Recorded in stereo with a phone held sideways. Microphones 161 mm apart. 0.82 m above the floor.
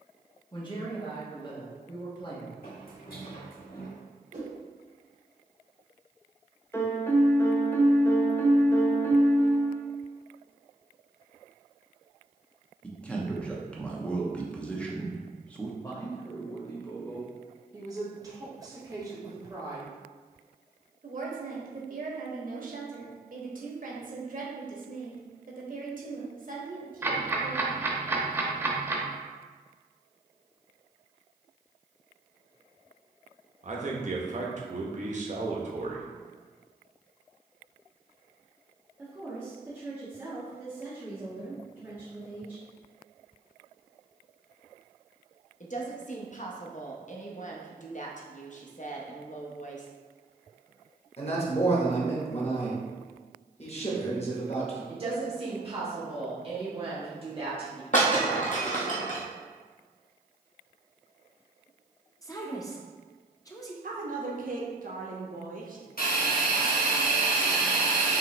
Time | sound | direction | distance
0.5 | a man speaking | 30° left (ahead or behind) | 1.2 m
2.6 | footsteps | 65° left (ahead or behind) | 1.8 m
4.3 | a whoosh | 55° right (ahead or behind) | 1.9 m
6.7 | a piano | 15° left (ahead or behind) | 0.6 m
12.8 | a man speaking | 5° left (ahead or behind) | 0.8 m
15.8 | a man speaking | 25° left (ahead or behind) | 1.2 m
17.7 | a woman speaking | 25° right (ahead or behind) | 1.5 m
21.0 | a woman speaking | 55° right (ahead or behind) | 1.1 m
27.0 | ticking | 15° right (ahead or behind) | 0.6 m
33.6 | a man speaking | 50° right (ahead or behind) | 0.8 m
39.0 | a woman speaking | 10° right (ahead or behind) | 1.0 m
45.6 | a woman speaking | 50° left (ahead or behind) | 0.5 m
51.2 | a man speaking | 40° left (ahead or behind) | 1.2 m
54.9 | a woman speaking | 35° right (ahead or behind) | 1.3 m
57.9 | breaking glass | 50° left (ahead or behind) | 1.3 m
62.2 | a woman speaking | 20° left (ahead or behind) | 0.6 m
63.8 | a woman speaking | 60° right (ahead or behind) | 0.8 m
66.0 | a hiss | 65° left (ahead or behind) | 1.3 m